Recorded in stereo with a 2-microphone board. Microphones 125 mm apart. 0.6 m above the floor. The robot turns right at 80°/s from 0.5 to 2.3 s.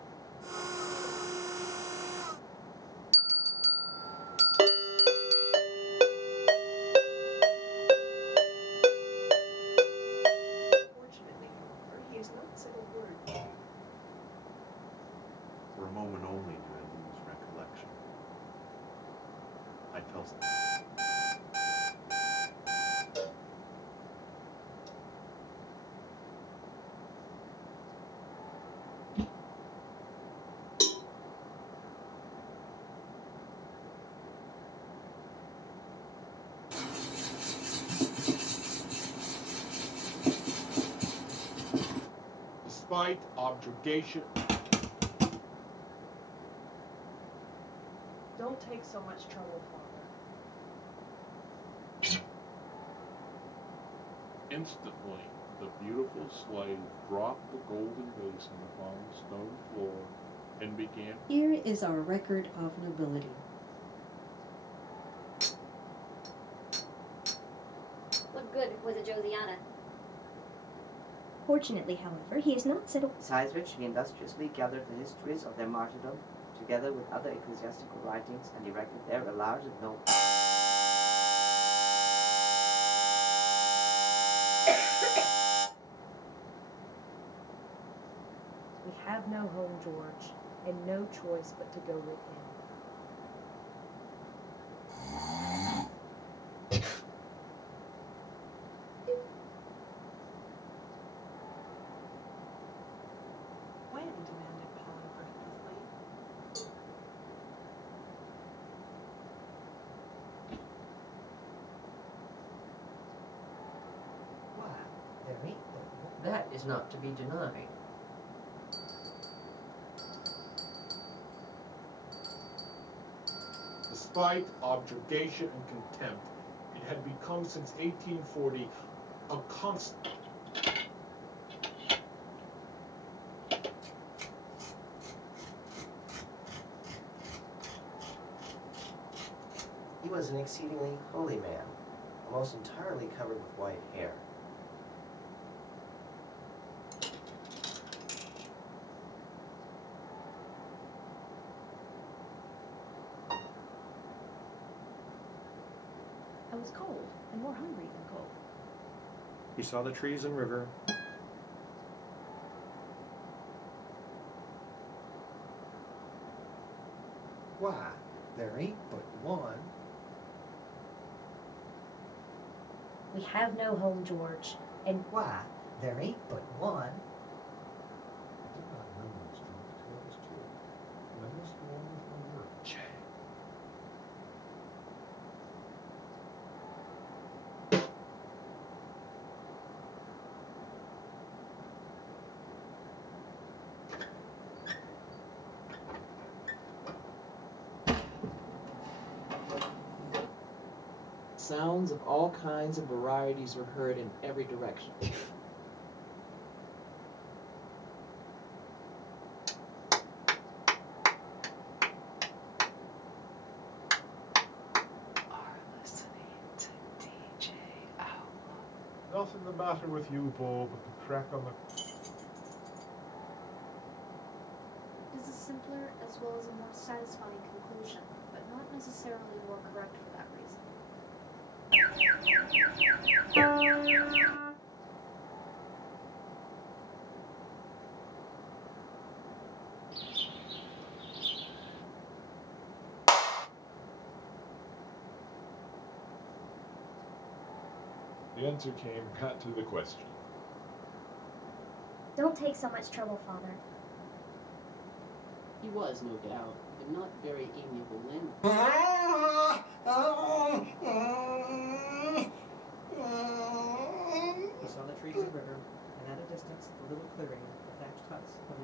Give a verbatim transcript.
For a moment only did I lose recollection. I felt despite objurgation. Don't take so much trouble, Father. Instantly, the beautiful slave dropped the golden basin upon the stone floor and began. Here is our record of nobility. What good was a Josiana? Fortunately, however, he is not settled. Besides which, he industriously gathered the histories of their martyrdom, together with other ecclesiastical writings, and erected there a large and noble. We have no home, George, and no choice but to go with him. When? Demanded Polly breathlessly. Why, very important. That is not to be denied. Despite objurgation and contempt, it had become since eighteen forty a constant. He was an exceedingly holy man, almost entirely covered with white hair. I was cold, and more hungry than cold. He saw the trees and river. Why, there ain't but one. We have no home, George, and why, there ain't but one. I did not know I was drunk till I was told, but I must go on with my work. Jay. Sounds of all kinds and varieties were heard in every direction. Nothing the matter with you, Bo, but the crack on the... It is a simpler as well as a more satisfying conclusion, but not necessarily more correct for that reason. The answer came pat to the question. Don't take so much trouble, Father. He was, no doubt, a not very amiable landlord. He saw the trees and river, and at a distance the little clearing and the thatched huts of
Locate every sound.
3.1 s a bell: 65° right (ahead or behind), 0.6 m
4.6 s a ringtone: 55° right (ahead or behind), 0.6 m
10.9 s a woman speaking: 25° right (ahead or behind), 1.7 m
13.3 s a clunk: 60° right (ahead or behind), 1.1 m
15.8 s a man speaking: centre (ahead or behind), 0.8 m
20.4 s an alarm clock: 20° right (ahead or behind), 1.5 m
23.1 s a cowbell: 25° left (ahead or behind), 1.3 m
29.1 s a whoosh: 65° right (ahead or behind), 1.3 m
30.8 s a cowbell: 25° left (ahead or behind), 1.0 m
36.7 s scissors: 5° right (ahead or behind), 0.8 m
42.6 s a man speaking: 5° left (ahead or behind), 0.7 m
44.4 s a zipper: 65° right (ahead or behind), 0.8 m
48.4 s a woman speaking: 5° left (ahead or behind), 1.3 m
52.0 s a guitar: 45° right (ahead or behind), 0.7 m
54.5 s a man speaking: 10° right (ahead or behind), 0.6 m
61.3 s a woman speaking: 40° right (ahead or behind), 0.9 m
65.4 s a clink: 70° right (ahead or behind), 0.8 m
68.3 s a woman speaking: 15° left (ahead or behind), 1.3 m
71.5 s a woman speaking: 40° right (ahead or behind), 0.8 m
73.2 s a man speaking: 20° right (ahead or behind), 1.1 m
80.1 s a buzzer: 80° right, 1.2 m
84.7 s a cough: centre (ahead or behind), 0.9 m
88.8 s a woman speaking: 25° right (ahead or behind), 0.6 m
94.9 s snoring: 25° left (ahead or behind), 0.5 m
96.7 s breathing: centre (ahead or behind), 1.3 m
99.1 s a cowbell: 50° right (ahead or behind), 0.8 m
103.9 s a woman speaking: 10° right (ahead or behind), 1.9 m
106.5 s a cowbell: 30° right (ahead or behind), 1.2 m
110.5 s a whoosh: 5° left (ahead or behind), 1.8 m
114.5 s a man speaking: 50° right (ahead or behind), 1.2 m
116.2 s a woman speaking: 25° right (ahead or behind), 2.0 m
118.7 s a bell: 40° right (ahead or behind), 0.9 m
123.9 s a man speaking: 20° right (ahead or behind), 1.2 m
130.0 s a dropped coin: 45° right (ahead or behind), 1.4 m
133.8 s tearing paper: 30° right (ahead or behind), 1.2 m
140.0 s a man speaking: 25° right (ahead or behind), 1.8 m
146.9 s a dropped coin: 35° left (ahead or behind), 0.6 m
153.3 s a piano: 30° right (ahead or behind), 1.5 m
156.5 s a woman speaking: 10° left (ahead or behind), 0.6 m
159.6 s a man speaking: 15° left (ahead or behind), 0.6 m
160.9 s a guitar: 40° left (ahead or behind), 0.7 m
167.6 s a man speaking: 5° right (ahead or behind), 1.0 m
173.1 s a woman speaking: 35° left (ahead or behind), 0.9 m
175.1 s a man speaking: 25° right (ahead or behind), 2 m
178.4 s a man speaking: 20° right (ahead or behind), 2 m
182.6 s whispering: 5° left (ahead or behind), 0.6 m
187.7 s a snare drum: 5° left (ahead or behind), 1.5 m
193.9 s a squeak: 30° left (ahead or behind), 0.7 m
197.9 s a sliding door: 35° right (ahead or behind), 0.7 m
201.4 s a woman speaking: 30° left (ahead or behind), 1.6 m
205.0 s breathing: 65° right (ahead or behind), 0.9 m
209.5 s a clap: 30° right (ahead or behind), 1.0 m
215.3 s whispering: 30° right (ahead or behind), 1.7 m
219.1 s a man speaking: 5° left (ahead or behind), 0.9 m
221.7 s keys jangling: centre (ahead or behind), 1.5 m
225.1 s a woman speaking: 5° right (ahead or behind), 1.7 m
231.7 s an alarm: 20° right (ahead or behind), 1.2 m
233.4 s a piano: 30° right (ahead or behind), 1.6 m
239.9 s a bird: 45° right (ahead or behind), 0.5 m
243.1 s a clap: 30° left (ahead or behind), 0.5 m
248.3 s a man speaking: 25° left (ahead or behind), 0.8 m
252.2 s a woman speaking: 20° right (ahead or behind), 0.9 m
255.6 s a woman speaking: 40° right (ahead or behind), 1.0 m
258.4 s crying: 70° left (ahead or behind), 0.6 m
264.6 s a man speaking: 35° left (ahead or behind), 1.2 m